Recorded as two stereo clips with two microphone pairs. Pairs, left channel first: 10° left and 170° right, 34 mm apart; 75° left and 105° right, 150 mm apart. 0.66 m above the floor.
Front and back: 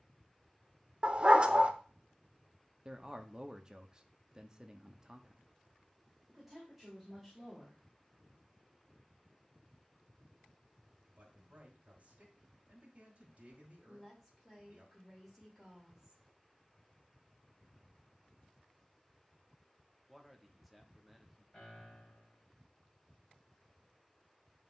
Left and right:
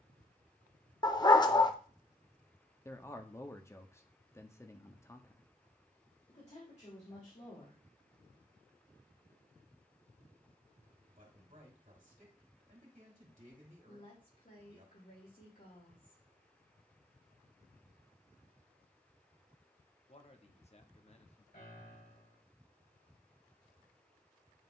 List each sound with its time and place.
1.0 s a dog barking: 135° left, 0.6 m
2.9 s a man speaking: 135° left, 0.8 m
6.3 s a woman speaking: 105° left, 2.5 m
11.1 s a man speaking: 130° right, 2.5 m
13.9 s a woman speaking: 85° left, 4 m
20.1 s a man speaking: 100° left, 0.9 m
21.5 s a piano: 70° left, 4 m